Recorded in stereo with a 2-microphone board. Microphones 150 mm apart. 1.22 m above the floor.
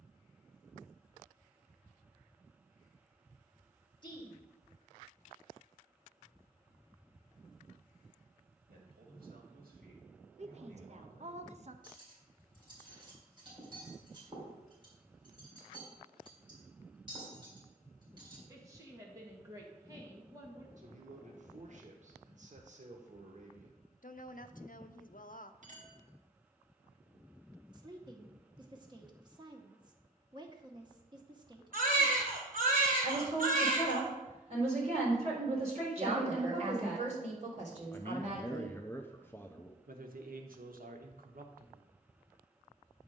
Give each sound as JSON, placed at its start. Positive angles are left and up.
{"t": 4.0, "sound": "a woman speaking", "side_deg": 30, "distance_m": 2.0}
{"t": 8.7, "sound": "a man speaking", "side_deg": -85, "distance_m": 1.8}
{"t": 10.4, "sound": "a woman speaking", "side_deg": -50, "distance_m": 0.7}
{"t": 11.8, "sound": "cutlery clinking", "side_deg": -35, "distance_m": 3.5}
{"t": 18.5, "sound": "a woman speaking", "side_deg": -20, "distance_m": 2.0}
{"t": 20.8, "sound": "a man speaking", "side_deg": -55, "distance_m": 1.2}
{"t": 24.0, "sound": "a woman speaking", "side_deg": 65, "distance_m": 0.5}
{"t": 25.6, "sound": "a clink", "side_deg": -55, "distance_m": 1.3}
{"t": 27.7, "sound": "a woman speaking", "side_deg": -30, "distance_m": 0.8}
{"t": 31.7, "sound": "a baby crying", "side_deg": -70, "distance_m": 2.0}
{"t": 33.0, "sound": "a woman speaking", "side_deg": -45, "distance_m": 4.0}
{"t": 36.0, "sound": "a woman speaking", "side_deg": -50, "distance_m": 2.5}
{"t": 37.9, "sound": "a man speaking", "side_deg": 15, "distance_m": 0.6}
{"t": 39.9, "sound": "a man speaking", "side_deg": -75, "distance_m": 1.1}